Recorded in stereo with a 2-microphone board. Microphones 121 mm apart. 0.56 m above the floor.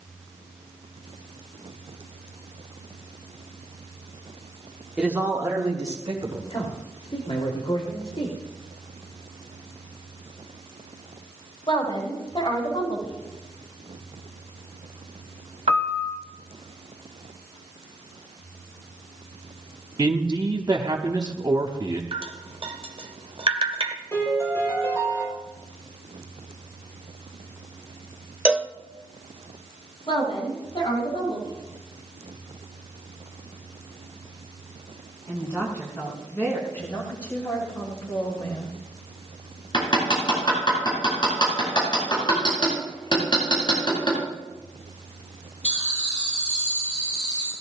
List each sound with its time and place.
5.0 s a man speaking: 5° right (ahead or behind), 1.1 m; by 6.4 s 45° right (ahead or behind), 2.5 m
6.5 s a man speaking: 50° left (ahead or behind), 2.0 m
11.7 s a woman speaking: 45° left (ahead or behind), 5.5 m
15.7 s a piano: 60° right (ahead or behind), 1.0 m
20.0 s a man speaking: 35° right (ahead or behind), 0.9 m
22.1 s dripping: 45° right (ahead or behind), 1.0 m
24.1 s a piano: 20° left (ahead or behind), 6 m
28.4 s a cowbell: 10° right (ahead or behind), 0.5 m
30.1 s a woman speaking: 40° left (ahead or behind), 7 m
35.3 s a woman speaking: 20° left (ahead or behind), 7.5 m
36.7 s a woman speaking: 40° left (ahead or behind), 2.5 m
39.7 s hammering: 45° left (ahead or behind), 5.5 m
45.6 s laughter: 75° left (ahead or behind), 8 m